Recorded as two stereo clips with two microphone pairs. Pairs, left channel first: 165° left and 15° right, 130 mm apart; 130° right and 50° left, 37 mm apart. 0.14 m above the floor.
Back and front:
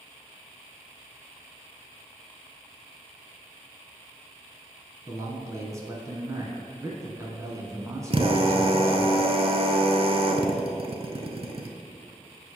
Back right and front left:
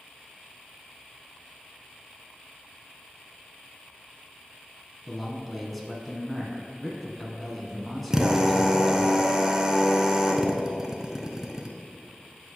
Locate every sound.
5.1 s a man speaking: 45° right, 1.1 m
8.1 s a drill: 15° right, 0.6 m